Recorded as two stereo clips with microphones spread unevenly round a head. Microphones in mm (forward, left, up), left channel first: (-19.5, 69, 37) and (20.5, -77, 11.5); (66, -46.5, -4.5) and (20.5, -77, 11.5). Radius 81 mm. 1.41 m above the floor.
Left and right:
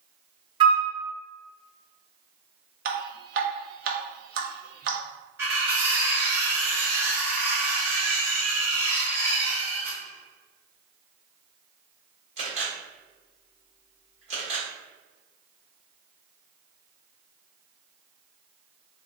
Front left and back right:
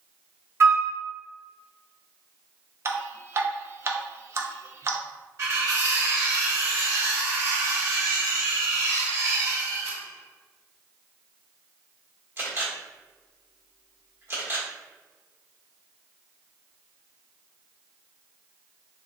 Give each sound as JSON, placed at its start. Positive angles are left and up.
{"t": 0.6, "sound": "a flute", "azimuth_deg": -140, "distance_m": 0.7}
{"t": 2.9, "sound": "dripping", "azimuth_deg": -110, "distance_m": 0.6}
{"t": 5.4, "sound": "cutlery clinking", "azimuth_deg": -155, "distance_m": 1.1}
{"t": 12.4, "sound": "a camera shutter", "azimuth_deg": -125, "distance_m": 1.7}